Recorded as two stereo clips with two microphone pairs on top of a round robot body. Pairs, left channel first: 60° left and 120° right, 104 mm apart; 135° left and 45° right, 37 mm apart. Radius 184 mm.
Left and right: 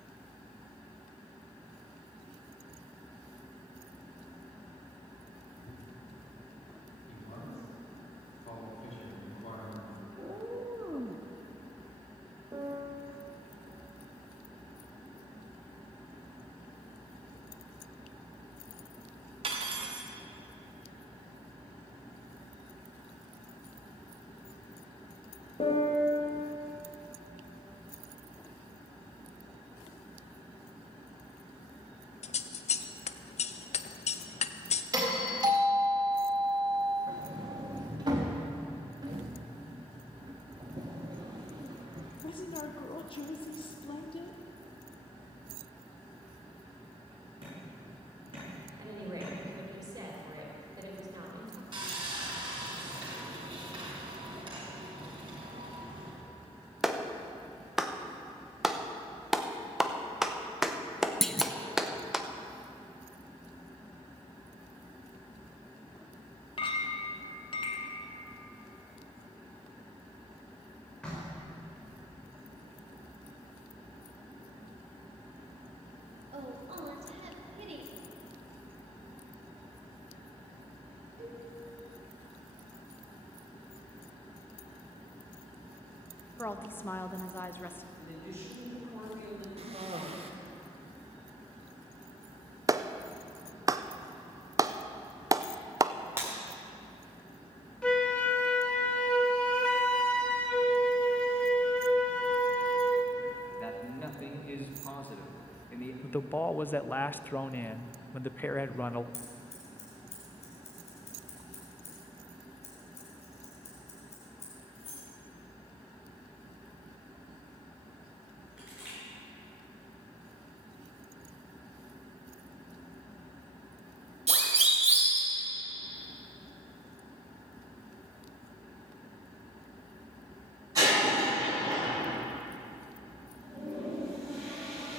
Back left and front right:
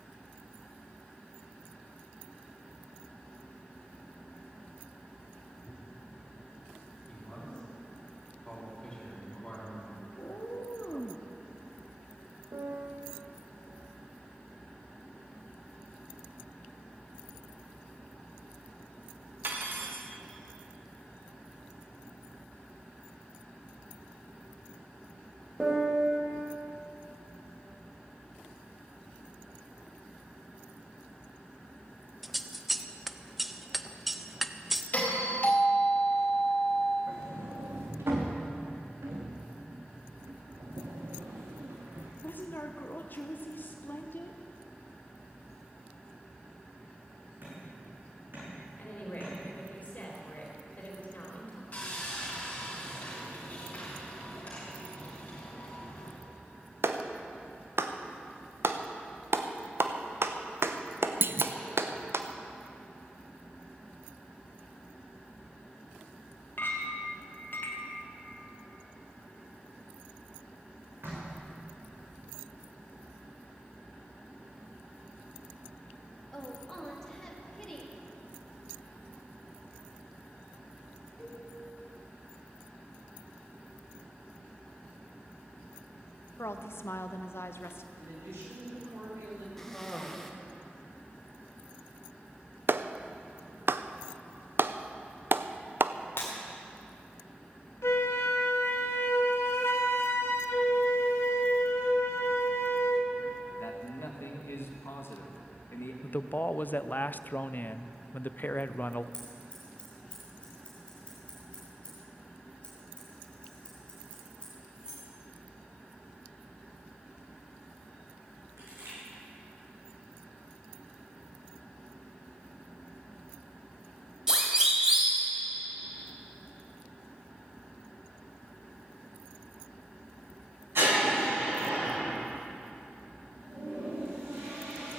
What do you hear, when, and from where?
5.6 s breathing: 50° left, 1.7 m
7.1 s a man speaking: 60° left, 4.5 m
10.2 s a cat meowing: 175° right, 0.5 m
12.5 s a piano: 55° right, 0.6 m
19.4 s cutlery clinking: 80° right, 0.7 m
25.6 s a piano: 35° left, 1.8 m
32.2 s scissors: 45° left, 0.5 m
34.9 s a doorbell: 170° right, 4 m
37.1 s a sliding door: 65° right, 0.7 m
42.2 s a woman speaking: 100° left, 0.8 m
47.4 s hammering: 75° right, 6 m
48.8 s a woman speaking: 170° right, 3.5 m
51.7 s sawing: 165° right, 3 m
56.8 s a clap: 35° right, 0.9 m
61.2 s a clunk: 25° right, 0.7 m
66.6 s a clink: 100° left, 1.2 m
71.0 s knocking: 20° right, 4.5 m
76.3 s a woman speaking: 140° right, 1.8 m
81.2 s a cowbell: 120° right, 2.5 m
86.4 s a woman speaking: 130° left, 0.9 m
88.0 s a woman speaking: 55° right, 4.5 m
89.6 s a cough: 140° right, 1.9 m
92.7 s a clap: 65° right, 0.6 m
96.2 s breaking glass: 170° left, 1.6 m
97.8 s a flute: 140° left, 1.0 m
103.6 s a man speaking: 135° left, 1.9 m
106.0 s a man speaking: 130° left, 0.7 m
109.1 s scissors: 75° left, 4 m
114.8 s keys jangling: 30° left, 4.5 m
118.6 s crushing: 40° right, 7.5 m
124.3 s a siren: 120° right, 4 m
130.8 s breaking glass: 65° right, 7 m
133.4 s a toilet flushing: 30° right, 4.5 m